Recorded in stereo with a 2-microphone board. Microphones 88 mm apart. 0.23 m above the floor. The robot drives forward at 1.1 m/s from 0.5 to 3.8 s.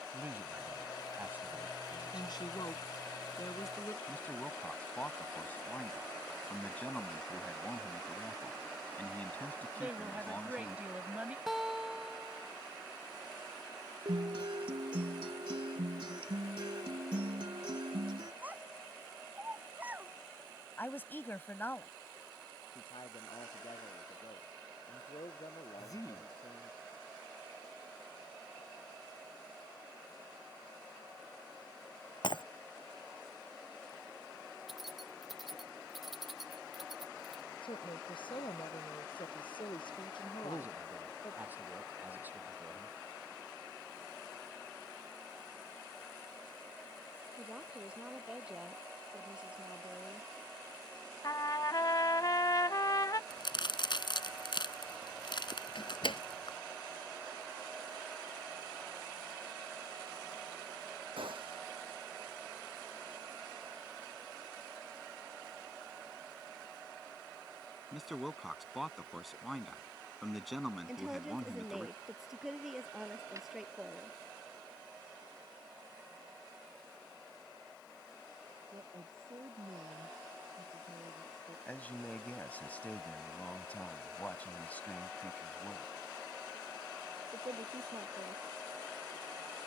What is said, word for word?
leave asked the voice. And she woke. Where was the little... Mister Wilcox bought the horse Winder from the gentleman who had won him at the raffle, and he intends to keep him as long as he... They will have a great deal of money. I was eager for knowledge. He tied them all together with a rope and drove them along the train. Certainly, Priscilla never made such a silly speech in her life. What is it, Adele? Asked the wolf as it stood before him. The doctor is not in bed yet, said Missus Marbury. Mister Wilcox bought the horse at Wyandotte from the gentleman who had won him at the race. But stupidity is honest and straightforward. What absurd name, Missus Meredith. As you may guess, I stayed there a long time, watching these strange creatures work. It's good to keep my place.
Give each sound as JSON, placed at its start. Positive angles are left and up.
{"t": 0.1, "sound": "a man speaking", "side_deg": -25}
{"t": 2.1, "sound": "a woman speaking", "side_deg": 55}
{"t": 4.1, "sound": "a man speaking", "side_deg": 20}
{"t": 9.8, "sound": "a woman speaking", "side_deg": -15}
{"t": 11.5, "sound": "a guitar", "side_deg": -5}
{"t": 14.1, "sound": "a guitar", "side_deg": -65}
{"t": 18.4, "sound": "a child speaking", "side_deg": -20}
{"t": 20.8, "sound": "a woman speaking", "side_deg": 25}
{"t": 22.8, "sound": "a man speaking", "side_deg": 70}
{"t": 25.8, "sound": "a man speaking", "side_deg": 45}
{"t": 32.2, "sound": "breaking glass", "side_deg": 65}
{"t": 34.7, "sound": "keys jangling", "side_deg": -5}
{"t": 37.6, "sound": "a woman speaking", "side_deg": 70}
{"t": 40.4, "sound": "a man speaking", "side_deg": -20}
{"t": 47.4, "sound": "a woman speaking", "side_deg": -10}
{"t": 51.2, "sound": "a trumpet", "side_deg": 45}
{"t": 53.3, "sound": "a crack", "side_deg": 60}
{"t": 55.8, "sound": "a door slam", "side_deg": 70}
{"t": 61.2, "sound": "a gunshot", "side_deg": -80}
{"t": 67.9, "sound": "a man speaking", "side_deg": 0}
{"t": 70.9, "sound": "a woman speaking", "side_deg": -5}
{"t": 73.4, "sound": "a snare drum", "side_deg": -35}
{"t": 78.7, "sound": "a woman speaking", "side_deg": -40}
{"t": 81.7, "sound": "a man speaking", "side_deg": 20}
{"t": 87.3, "sound": "a woman speaking", "side_deg": -55}